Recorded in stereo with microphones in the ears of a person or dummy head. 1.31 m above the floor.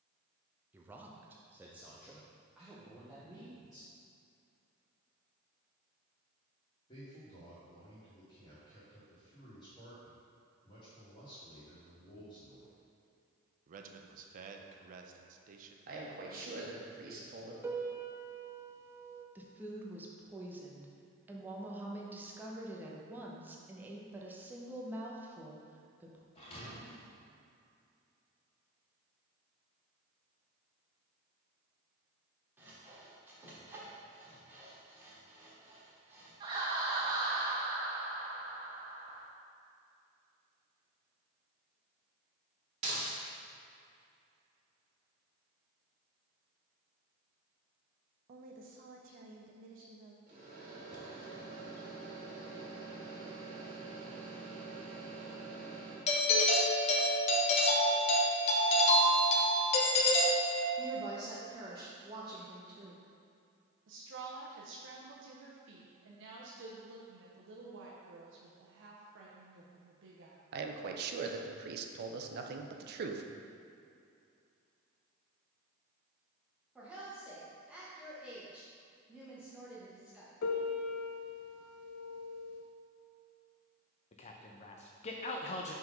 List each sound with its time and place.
0.7 s a man speaking: 15° right (ahead or behind), 0.6 m; by 3.9 s 5° right (ahead or behind), 1.6 m
6.9 s a man speaking: 25° left (ahead or behind), 2 m
13.7 s a man speaking: 50° right (ahead or behind), 0.7 m
15.9 s a man speaking: 50° right (ahead or behind), 1.2 m
17.6 s a piano: 20° right (ahead or behind), 0.5 m
19.4 s a woman speaking: 10° right (ahead or behind), 0.9 m
26.4 s a thud: 35° left (ahead or behind), 2 m
32.6 s sawing: 15° right (ahead or behind), 1.3 m
36.4 s laughter: 30° right (ahead or behind), 0.6 m
42.8 s dishes clattering: 45° right (ahead or behind), 1.9 m
48.3 s a woman speaking: 50° right (ahead or behind), 0.7 m
50.3 s a microwave: 55° right (ahead or behind), 2 m
56.1 s a doorbell: 35° left (ahead or behind), 1.2 m
60.8 s a woman speaking: 25° right (ahead or behind), 0.9 m
63.9 s a woman speaking: 75° right (ahead or behind), 0.8 m
70.5 s a man speaking: 65° right (ahead or behind), 0.7 m
76.8 s a woman speaking: 10° right (ahead or behind), 1.2 m
80.4 s a piano: 55° left (ahead or behind), 0.6 m
84.1 s a man speaking: 40° left (ahead or behind), 0.7 m